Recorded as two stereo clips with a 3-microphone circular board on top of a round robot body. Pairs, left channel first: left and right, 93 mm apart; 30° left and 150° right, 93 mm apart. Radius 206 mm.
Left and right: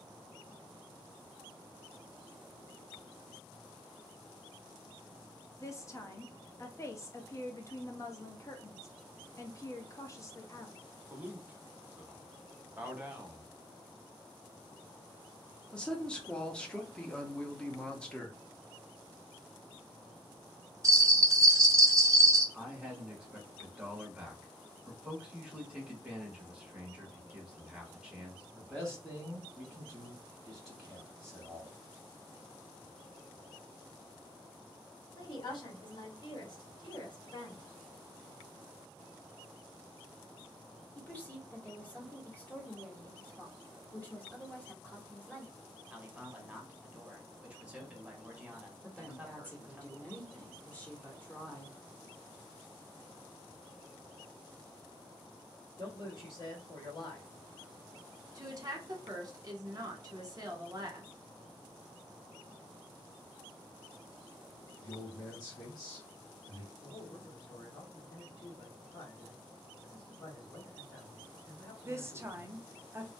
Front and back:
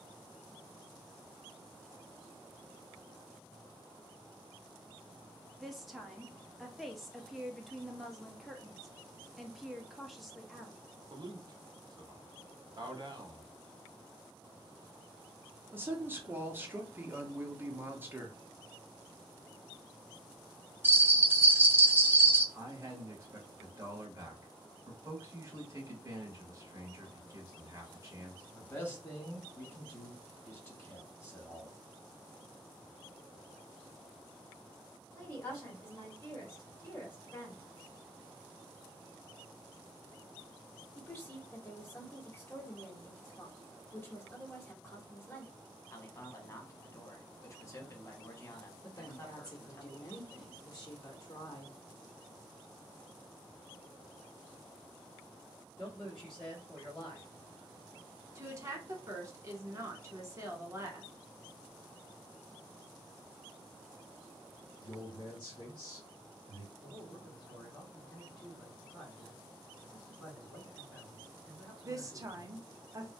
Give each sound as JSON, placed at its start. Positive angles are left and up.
{"t": 5.6, "sound": "a woman speaking", "azimuth_deg": 120, "distance_m": 0.9}
{"t": 11.1, "sound": "a man speaking", "azimuth_deg": -155, "distance_m": 1.1}
{"t": 15.7, "sound": "a man speaking", "azimuth_deg": 165, "distance_m": 0.9}
{"t": 20.8, "sound": "a bell", "azimuth_deg": -100, "distance_m": 0.9}
{"t": 22.5, "sound": "a man speaking", "azimuth_deg": -160, "distance_m": 1.5}
{"t": 28.6, "sound": "a man speaking", "azimuth_deg": 5, "distance_m": 1.6}
{"t": 35.1, "sound": "a woman speaking", "azimuth_deg": 95, "distance_m": 2.0}
{"t": 41.0, "sound": "a woman speaking", "azimuth_deg": 45, "distance_m": 1.3}
{"t": 45.9, "sound": "a man speaking", "azimuth_deg": -15, "distance_m": 1.2}
{"t": 48.8, "sound": "a woman speaking", "azimuth_deg": 20, "distance_m": 1.0}
{"t": 55.8, "sound": "a man speaking", "azimuth_deg": 110, "distance_m": 1.9}
{"t": 58.4, "sound": "a woman speaking", "azimuth_deg": -110, "distance_m": 1.2}
{"t": 64.8, "sound": "a man speaking", "azimuth_deg": 60, "distance_m": 1.4}
{"t": 66.8, "sound": "a man speaking", "azimuth_deg": 120, "distance_m": 1.8}
{"t": 71.8, "sound": "a woman speaking", "azimuth_deg": -135, "distance_m": 0.8}